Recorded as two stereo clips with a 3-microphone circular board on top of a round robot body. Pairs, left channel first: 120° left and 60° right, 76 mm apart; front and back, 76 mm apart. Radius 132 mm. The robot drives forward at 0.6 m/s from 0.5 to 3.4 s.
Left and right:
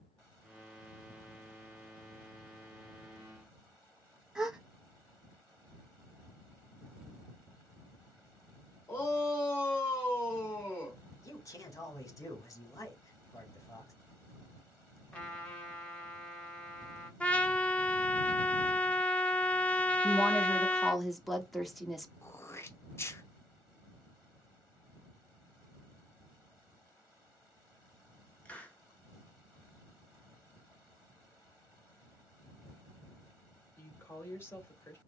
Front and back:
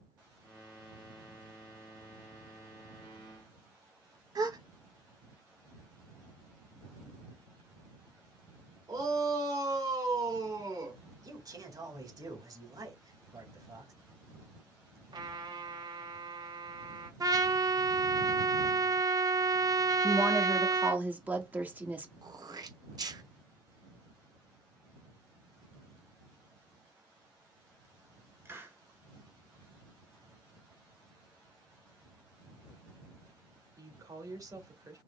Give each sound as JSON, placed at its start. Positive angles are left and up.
{"t": 4.3, "sound": "a gasp", "azimuth_deg": -145, "distance_m": 0.6}
{"t": 8.9, "sound": "a shout", "azimuth_deg": 175, "distance_m": 2.0}
{"t": 11.2, "sound": "a man speaking", "azimuth_deg": 155, "distance_m": 1.9}
{"t": 15.1, "sound": "a trumpet", "azimuth_deg": -165, "distance_m": 1.5}
{"t": 17.2, "sound": "a trumpet", "azimuth_deg": -170, "distance_m": 0.8}
{"t": 20.0, "sound": "a woman speaking", "azimuth_deg": -150, "distance_m": 1.3}
{"t": 22.2, "sound": "throat clearing", "azimuth_deg": 170, "distance_m": 0.8}
{"t": 28.4, "sound": "a hiss", "azimuth_deg": 175, "distance_m": 1.5}
{"t": 33.8, "sound": "a woman speaking", "azimuth_deg": 170, "distance_m": 2.0}